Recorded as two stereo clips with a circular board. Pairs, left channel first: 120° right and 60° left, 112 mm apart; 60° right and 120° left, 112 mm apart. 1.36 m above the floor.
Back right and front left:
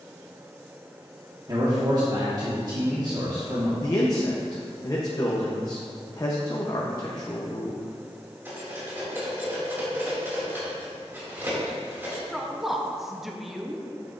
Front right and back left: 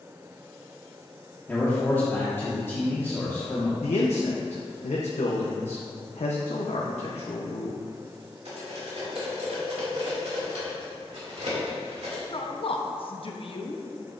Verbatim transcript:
and reports back to the teaming source from the insect that its buildings has its own architectural rule. Got locks, do you?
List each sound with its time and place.
1.5 s a man speaking: 10° left, 1.4 m
3.8 s a man speaking: 65° right, 0.8 m
8.4 s cutlery clinking: 130° left, 2.5 m
12.3 s a woman speaking: 30° right, 0.9 m